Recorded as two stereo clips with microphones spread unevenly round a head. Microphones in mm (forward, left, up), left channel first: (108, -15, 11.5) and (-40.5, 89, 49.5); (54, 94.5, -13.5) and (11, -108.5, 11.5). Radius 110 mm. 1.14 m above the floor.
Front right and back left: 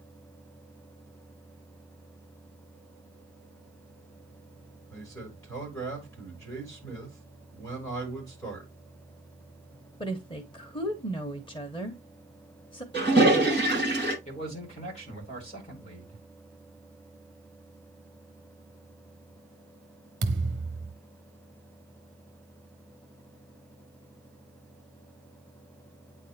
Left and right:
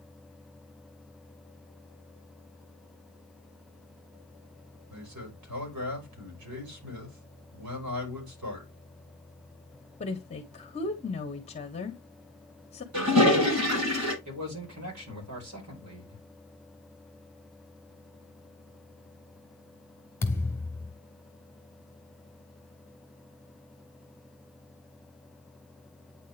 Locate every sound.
4.9 s a man speaking: 110° right, 4.5 m
10.0 s a woman speaking: 25° left, 1.4 m
12.9 s a toilet flushing: 100° right, 7 m
14.2 s a man speaking: 95° right, 5.5 m
20.2 s a thud: 160° left, 1.1 m